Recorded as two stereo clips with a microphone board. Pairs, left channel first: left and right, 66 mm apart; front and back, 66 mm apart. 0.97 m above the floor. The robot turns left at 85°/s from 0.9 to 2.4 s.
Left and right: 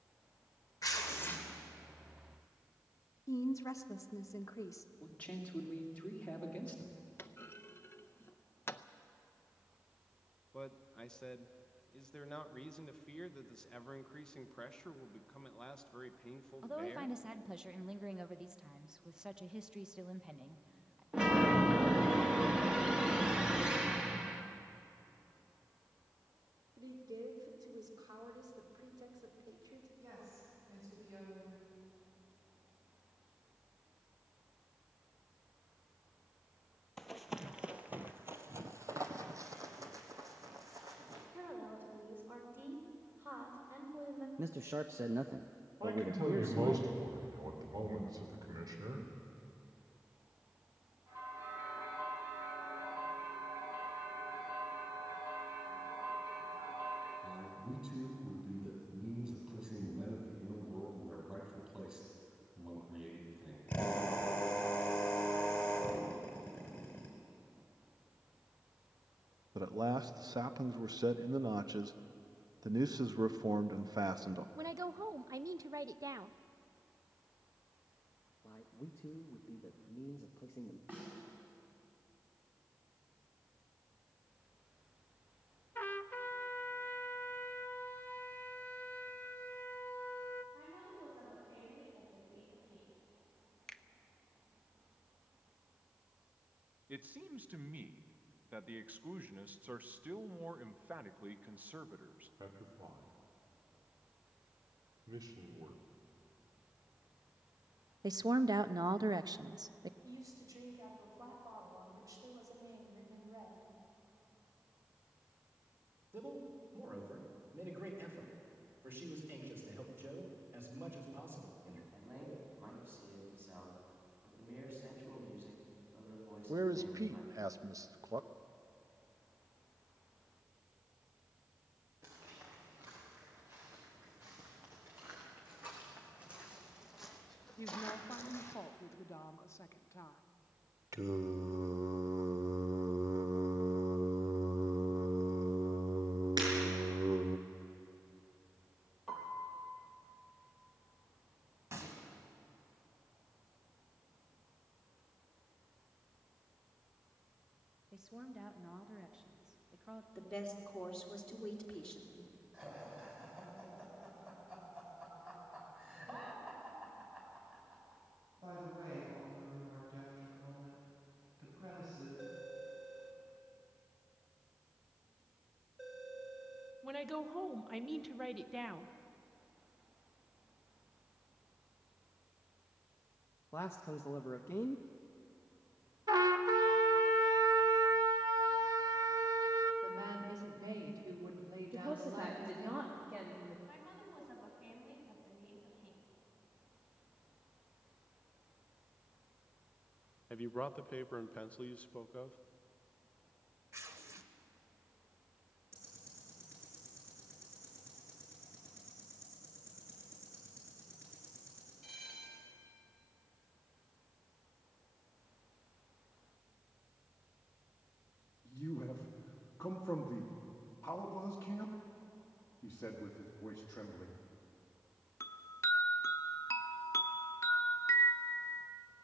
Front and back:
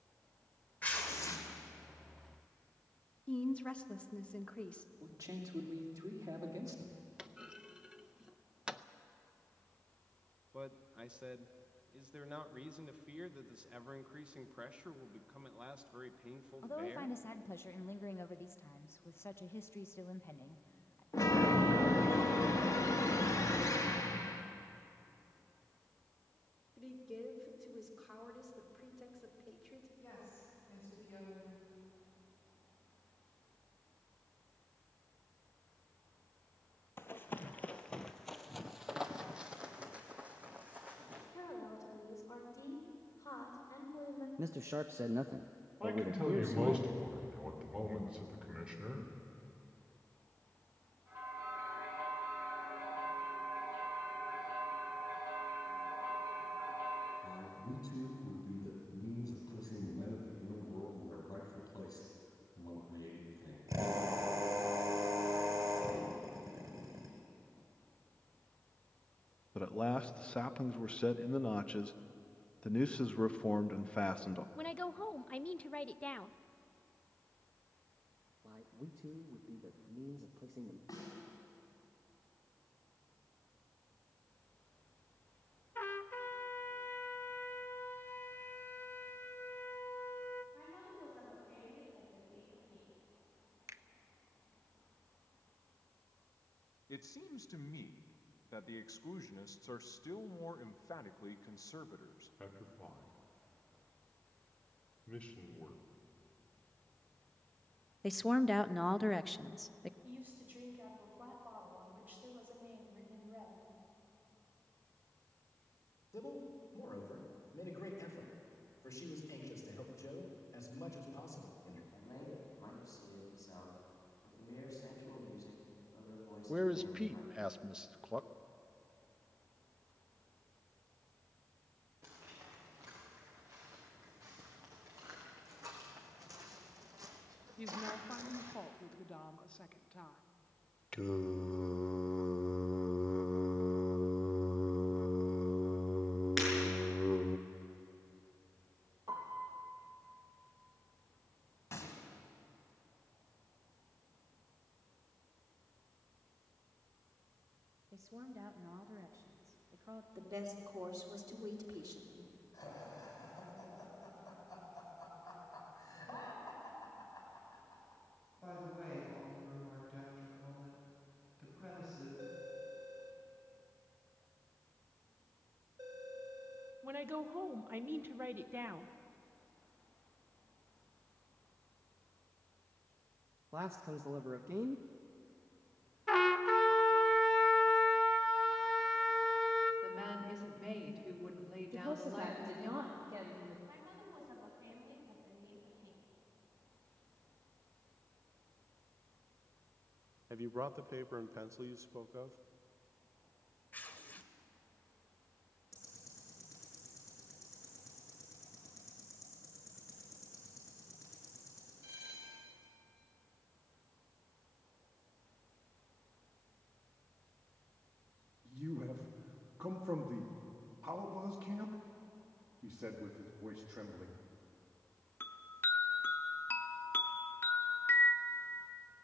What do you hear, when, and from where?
0.8 s tearing paper: 65° left, 2.5 m; by 1.5 s 15° left, 2.5 m
3.3 s a woman speaking: 65° left, 0.9 m
5.0 s a man speaking: 160° left, 2.5 m
7.2 s a clunk: 110° left, 0.5 m
10.5 s a man speaking: 145° left, 0.8 m
16.6 s a woman speaking: 15° right, 0.8 m
21.1 s a chime: 15° right, 1.7 m
26.8 s a woman speaking: 95° right, 2.5 m
30.0 s a woman speaking: 55° right, 6 m
37.0 s running footsteps: 10° left, 1.1 m; by 41.2 s 120° right, 3 m
41.3 s a woman speaking: 35° right, 3.5 m
44.4 s a man speaking: 135° right, 0.5 m
45.8 s a man speaking: 105° right, 3 m
51.1 s a bell: 135° right, 9.5 m
57.2 s a man speaking: 10° right, 7.5 m
63.7 s a drill: 160° left, 5 m
69.5 s a man speaking: 75° right, 0.8 m
74.5 s a woman speaking: 70° right, 0.6 m
78.4 s a man speaking: 140° left, 0.9 m
80.9 s a snare drum: 30° right, 6 m
85.8 s a trumpet: 40° left, 0.7 m
90.5 s a woman speaking: 70° right, 5 m
93.7 s a finger snap: 170° left, 0.5 m
96.9 s a man speaking: 25° right, 0.8 m
102.4 s a man speaking: 75° right, 2 m
108.0 s a woman speaking: 90° right, 0.6 m
110.0 s a woman speaking: 120° right, 4.5 m
116.1 s a man speaking: 35° right, 4 m
121.9 s a man speaking: 30° right, 6 m
126.5 s a man speaking: 105° right, 0.7 m
132.0 s footsteps: 135° right, 9 m; by 138.6 s 135° left, 2.5 m
137.6 s a woman speaking: 65° left, 0.8 m
140.9 s singing: 75° right, 0.8 m
146.4 s breaking glass: 95° right, 6.5 m
149.1 s a piano: 175° right, 4 m
151.7 s a gunshot: 45° right, 2.5 m
157.9 s a woman speaking: 165° right, 1.2 m
160.2 s a woman speaking: 165° left, 3 m
162.5 s laughter: 20° right, 6 m
168.4 s a woman speaking: 95° right, 6.5 m
172.2 s a phone ringing: 170° right, 3 m
176.8 s a woman speaking: 175° right, 0.8 m
183.5 s a man speaking: 140° left, 0.7 m
186.1 s a trumpet: 90° right, 1.4 m
189.8 s a woman speaking: 95° right, 3 m
191.7 s a woman speaking: 150° right, 2 m
193.7 s a woman speaking: 165° right, 6.5 m
200.3 s a man speaking: 155° left, 0.6 m
203.7 s tearing paper: 60° right, 1.0 m
205.7 s ticking: 40° right, 7 m
211.8 s a bell: straight behind, 5 m
218.4 s a man speaking: 150° left, 1.6 m
225.2 s a chime: 45° left, 0.9 m